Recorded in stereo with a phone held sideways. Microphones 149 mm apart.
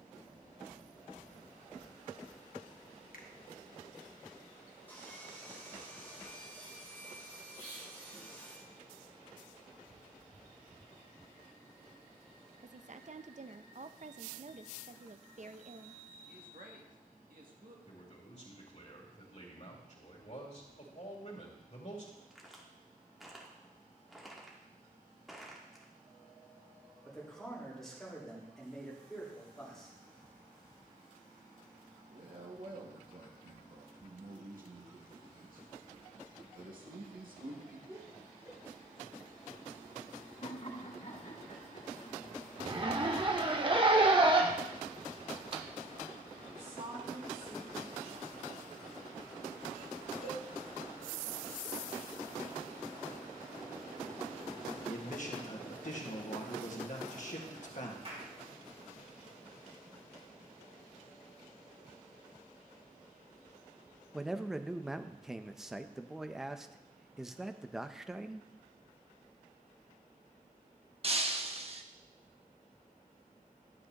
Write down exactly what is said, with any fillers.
As he sat down to dinner, all present noticed that he looked very ill. He is great. He is good. There were those who declared that Lady Mountjoy was, of all women, the most. But the coroner discovered them and made a fearful fuss. Well, well, replied Campbell, no reason to do things. But a sleepy, sleepy. Whenever a new mountain came in sight, the boy asked, "Is that the Dachstein?"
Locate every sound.
3.1 s a finger snap: 70° left (ahead or behind), 1.4 m
4.9 s sawing: 15° left (ahead or behind), 4 m
7.6 s a squeak: 40° right (ahead or behind), 4 m
12.6 s a woman speaking: 55° right (ahead or behind), 0.6 m
16.3 s a man speaking: 70° right (ahead or behind), 2 m
17.9 s a man speaking: 50° left (ahead or behind), 2.5 m
22.3 s a crack: centre (ahead or behind), 1.7 m
27.1 s a man speaking: centre (ahead or behind), 4.5 m
32.1 s a man speaking: 70° right (ahead or behind), 1.9 m
37.9 s laughter: 25° right (ahead or behind), 4 m
40.4 s laughter: 45° left (ahead or behind), 0.9 m
42.6 s a zipper: 35° right (ahead or behind), 0.9 m
46.5 s a woman speaking: 55° right (ahead or behind), 3.5 m
50.2 s a cowbell: 70° left (ahead or behind), 1.2 m
54.9 s a man speaking: 60° left (ahead or behind), 1.6 m
58.0 s a clap: 40° right (ahead or behind), 3 m
64.1 s a man speaking: 5° right (ahead or behind), 0.6 m
71.0 s breaking glass: 45° right (ahead or behind), 0.8 m